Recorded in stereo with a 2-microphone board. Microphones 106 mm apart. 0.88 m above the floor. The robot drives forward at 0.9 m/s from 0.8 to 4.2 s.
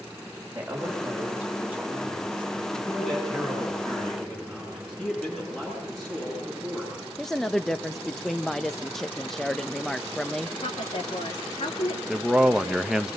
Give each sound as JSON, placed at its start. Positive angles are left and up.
{"t": 0.6, "sound": "a man speaking", "side_deg": -15, "distance_m": 5.0}
{"t": 2.7, "sound": "a man speaking", "side_deg": 5, "distance_m": 7.5}
{"t": 7.2, "sound": "a woman speaking", "side_deg": 5, "distance_m": 0.5}
{"t": 10.6, "sound": "a woman speaking", "side_deg": 70, "distance_m": 2.5}
{"t": 12.1, "sound": "a man speaking", "side_deg": -5, "distance_m": 0.6}